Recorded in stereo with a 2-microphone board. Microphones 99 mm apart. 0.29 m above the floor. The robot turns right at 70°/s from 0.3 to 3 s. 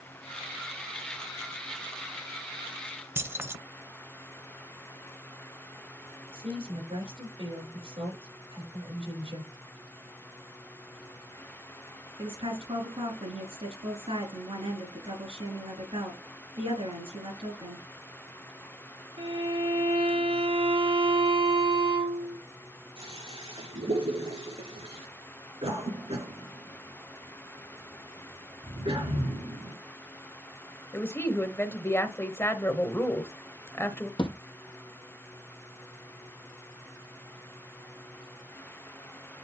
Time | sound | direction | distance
3.2 | keys jangling | 25° right (ahead or behind) | 0.6 m
6.3 | a woman speaking | 70° right (ahead or behind) | 4.5 m
12.2 | a woman speaking | 70° right (ahead or behind) | 5 m
19.2 | a violin | 85° right | 4 m
23.0 | a toilet flushing | 80° right | 4.5 m
25.6 | a cough | 75° right (ahead or behind) | 4 m
30.9 | a woman speaking | 25° left (ahead or behind) | 1.0 m
34.2 | a thud | 55° left (ahead or behind) | 1.4 m